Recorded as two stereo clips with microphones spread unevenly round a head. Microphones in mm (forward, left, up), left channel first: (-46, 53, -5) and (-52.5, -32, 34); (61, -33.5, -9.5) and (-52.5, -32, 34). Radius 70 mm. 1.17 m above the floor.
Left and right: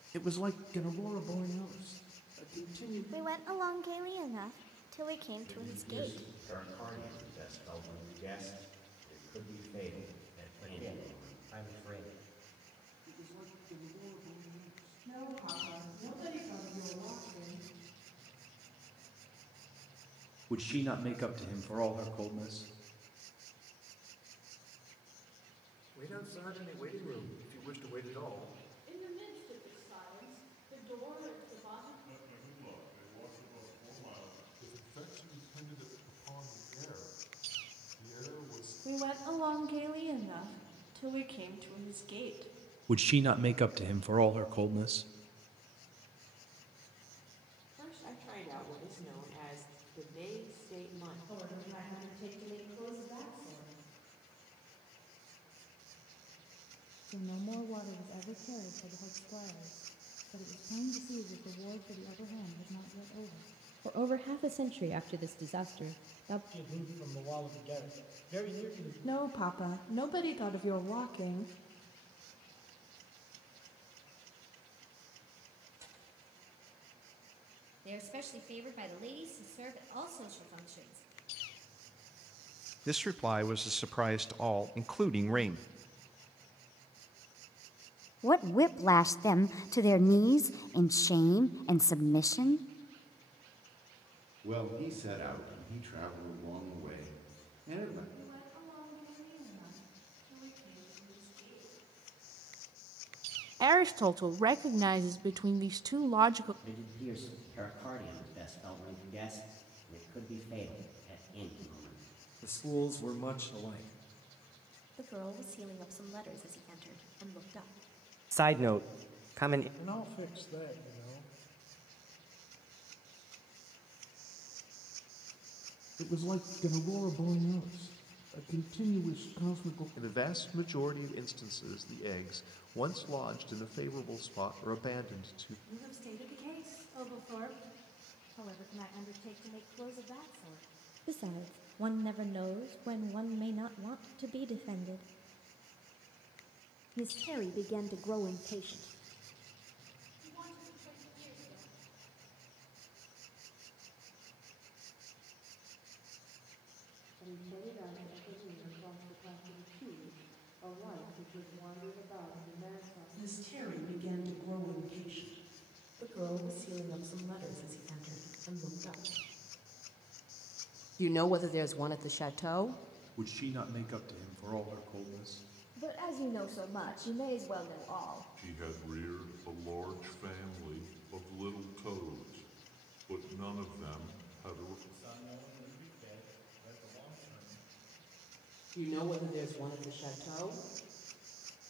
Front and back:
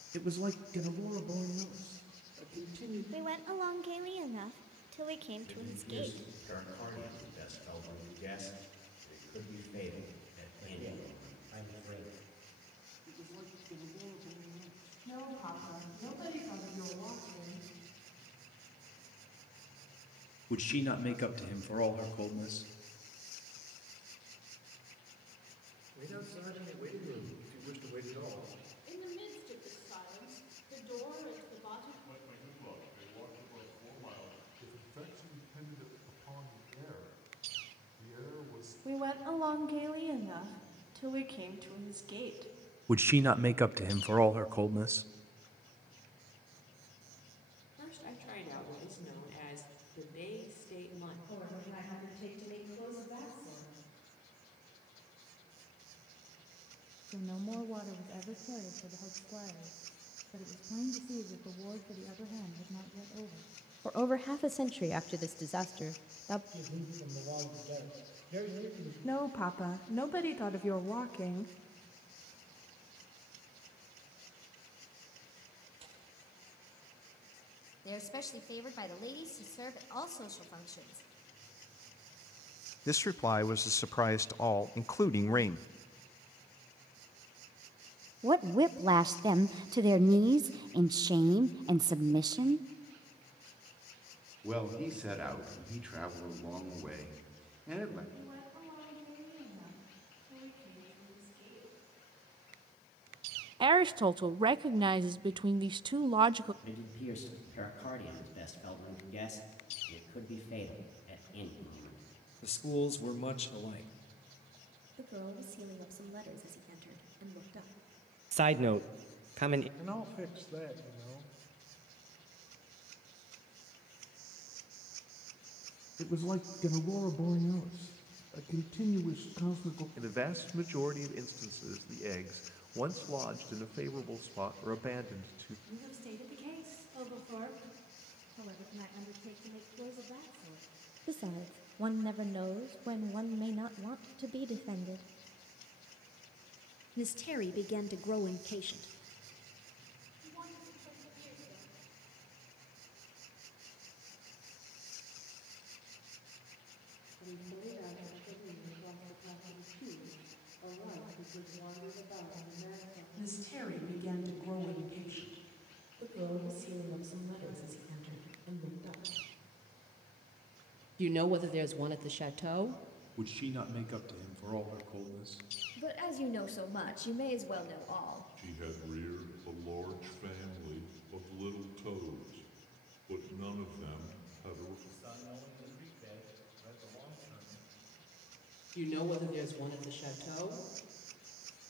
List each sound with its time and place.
0.1 s a man speaking: 160° left, 1.1 m; by 3.0 s 130° left, 4 m
3.1 s a woman speaking: 150° right, 1.0 m
5.5 s a man speaking: 10° left, 7 m
10.6 s a man speaking: 165° right, 6 m
13.1 s a man speaking: 110° right, 3 m
15.1 s a woman speaking: 55° right, 8.5 m
20.5 s a man speaking: 5° right, 1.8 m
25.9 s a man speaking: 150° left, 4.5 m
28.9 s a woman speaking: 40° right, 3.5 m
32.0 s a man speaking: 55° right, 7.5 m
34.6 s a man speaking: 115° left, 3.5 m
38.9 s a woman speaking: 125° right, 3 m
42.9 s a man speaking: 100° right, 0.8 m
47.8 s a woman speaking: 5° right, 3.5 m
51.3 s a woman speaking: 10° right, 6 m
57.1 s a woman speaking: 90° left, 1.3 m
63.9 s a woman speaking: 85° right, 0.6 m
66.5 s a man speaking: 165° left, 5 m
69.0 s a woman speaking: 65° left, 1.1 m
75.8 s tearing paper: 145° right, 7 m
77.8 s a woman speaking: 60° right, 1.7 m
82.9 s a man speaking: 20° left, 0.5 m
88.2 s a woman speaking: 110° left, 0.6 m
94.4 s a man speaking: 95° right, 3.5 m
98.1 s a woman speaking: 110° right, 9.5 m
103.6 s a woman speaking: 135° right, 0.6 m
106.6 s a man speaking: 5° right, 3 m
112.4 s a man speaking: 25° left, 1.7 m
115.0 s a woman speaking: straight behind, 3 m
118.3 s a man speaking: 155° right, 0.8 m
119.8 s a man speaking: 90° left, 2 m
126.0 s a man speaking: 55° left, 1.4 m
130.0 s a man speaking: 100° left, 1.2 m
135.7 s a woman speaking: 145° right, 4 m
138.4 s a woman speaking: 145° left, 2 m
141.1 s a woman speaking: 125° right, 0.9 m
147.0 s a woman speaking: 10° left, 1.0 m
150.2 s a woman speaking: 125° right, 5.5 m
157.2 s a woman speaking: 5° right, 3.5 m
163.2 s a woman speaking: 70° right, 7 m
166.0 s a woman speaking: 155° right, 5.5 m
171.0 s a woman speaking: 135° left, 1.0 m
173.2 s a man speaking: 140° right, 2.0 m
175.8 s a woman speaking: 20° left, 1.7 m
178.4 s a man speaking: 160° right, 4 m
184.8 s a man speaking: 115° right, 7.5 m
188.8 s a woman speaking: 25° left, 3.5 m